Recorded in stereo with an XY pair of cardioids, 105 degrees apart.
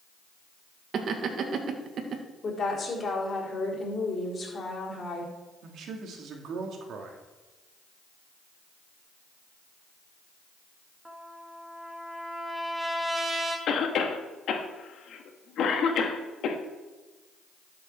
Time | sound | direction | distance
0.9 | laughter | 55° right | 1.8 m
2.4 | a woman speaking | 35° left | 4 m
5.6 | a man speaking | 65° right | 2.5 m
11.1 | a trumpet | 10° right | 1.7 m
13.7 | a cough | 65° left | 1.9 m